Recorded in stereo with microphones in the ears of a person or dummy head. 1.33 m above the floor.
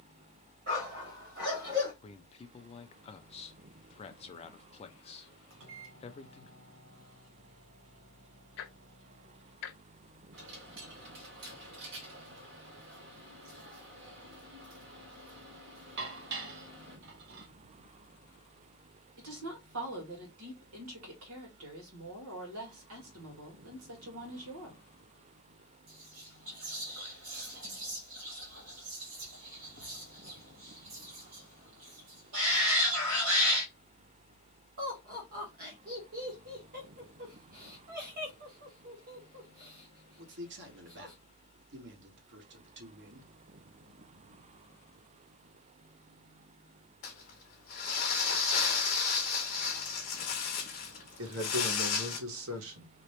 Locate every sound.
0.7 s a dog barking: 60° right (ahead or behind), 2.0 m; by 1.9 s 45° right (ahead or behind), 2.0 m
2.0 s a man speaking: 25° left (ahead or behind), 0.5 m
5.5 s a microwave: 60° right (ahead or behind), 0.9 m
8.6 s ticking: 60° left (ahead or behind), 0.6 m
10.3 s a dropped coin: 60° right (ahead or behind), 1.7 m
16.0 s dishes clattering: 60° right (ahead or behind), 0.7 m
19.2 s a woman speaking: 75° right (ahead or behind), 2 m
25.9 s whispering: 75° right (ahead or behind), 2.5 m
32.3 s a shout: 75° right (ahead or behind), 2 m
34.8 s laughter: 50° right (ahead or behind), 1.2 m
40.2 s a man speaking: 55° right (ahead or behind), 1.3 m
47.0 s crumpling: 30° left (ahead or behind), 0.9 m
51.2 s a man speaking: 75° right (ahead or behind), 1.5 m